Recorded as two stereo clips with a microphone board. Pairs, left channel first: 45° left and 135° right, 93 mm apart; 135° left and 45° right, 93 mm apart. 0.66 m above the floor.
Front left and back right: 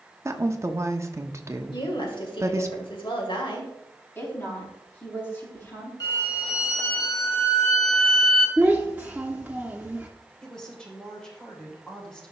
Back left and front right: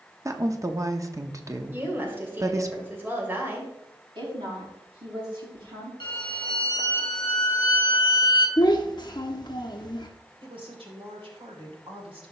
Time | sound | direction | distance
0.2 | a woman speaking | 85° right | 0.9 m
1.7 | a woman speaking | 25° left | 3 m
4.2 | a woman speaking | 20° right | 4 m
6.0 | a violin | 95° left | 1.6 m
8.6 | a child speaking | 155° left | 0.8 m
10.4 | a woman speaking | 35° right | 2.5 m